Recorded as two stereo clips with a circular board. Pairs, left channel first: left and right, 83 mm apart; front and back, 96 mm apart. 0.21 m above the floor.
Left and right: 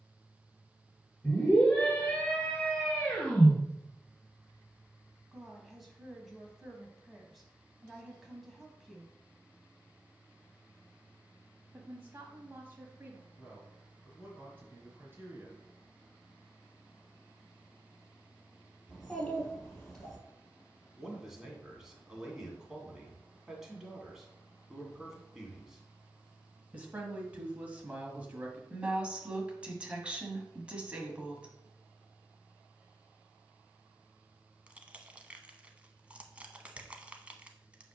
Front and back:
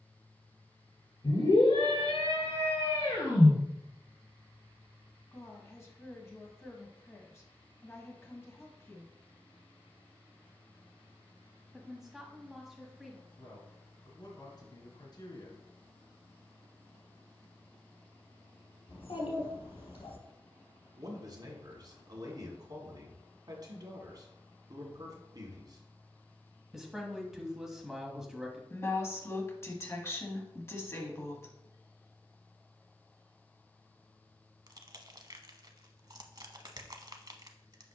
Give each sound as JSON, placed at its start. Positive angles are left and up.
{"t": 1.2, "sound": "a scream", "azimuth_deg": 10, "distance_m": 3.0}
{"t": 5.3, "sound": "a woman speaking", "azimuth_deg": 0, "distance_m": 1.4}
{"t": 11.7, "sound": "a woman speaking", "azimuth_deg": -90, "distance_m": 1.1}
{"t": 13.4, "sound": "a man speaking", "azimuth_deg": -30, "distance_m": 2.5}
{"t": 18.9, "sound": "a child speaking", "azimuth_deg": 5, "distance_m": 3.0}
{"t": 21.0, "sound": "a man speaking", "azimuth_deg": -170, "distance_m": 1.9}
{"t": 26.7, "sound": "a man speaking", "azimuth_deg": -100, "distance_m": 1.0}
{"t": 28.7, "sound": "a woman speaking", "azimuth_deg": -25, "distance_m": 1.5}
{"t": 34.7, "sound": "crushing", "azimuth_deg": -160, "distance_m": 0.7}